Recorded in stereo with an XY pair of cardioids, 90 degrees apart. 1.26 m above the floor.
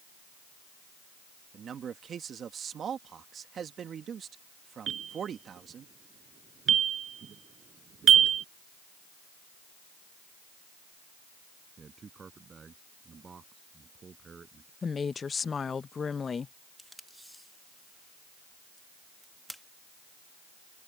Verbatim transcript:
The number of cases of smallpox has been reduced from forty thousand They had two carpet bags and a box and a pole parrot. And a... The major smiled grimly.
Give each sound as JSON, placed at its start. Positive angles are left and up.
{"t": 1.5, "sound": "a man speaking", "azimuth_deg": -60}
{"t": 4.9, "sound": "a bell", "azimuth_deg": -60}
{"t": 11.8, "sound": "a man speaking", "azimuth_deg": -40}
{"t": 14.8, "sound": "a woman speaking", "azimuth_deg": 40}
{"t": 16.8, "sound": "tape being pulled", "azimuth_deg": -5}